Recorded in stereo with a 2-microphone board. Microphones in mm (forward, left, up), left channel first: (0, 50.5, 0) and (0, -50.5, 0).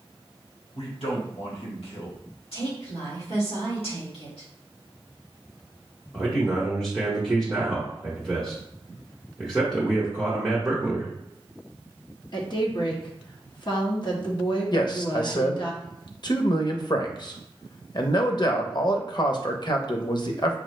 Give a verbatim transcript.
We don't want him killed. Take life as I take it. I do not understand the case now, I confess. Except that we have caught a mad burglar. At daybreak, found that the boy... Yes, I said, two million francs. And no doubt all it cost our captain was the effort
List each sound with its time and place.
0.8 s a man speaking: 70° left (ahead or behind), 1.7 m
2.5 s a woman speaking: 70° left (ahead or behind), 2 m
6.1 s a man speaking: 5° left (ahead or behind), 1.0 m
12.3 s a woman speaking: 50° left (ahead or behind), 0.9 m
14.7 s a man speaking: 45° left (ahead or behind), 0.6 m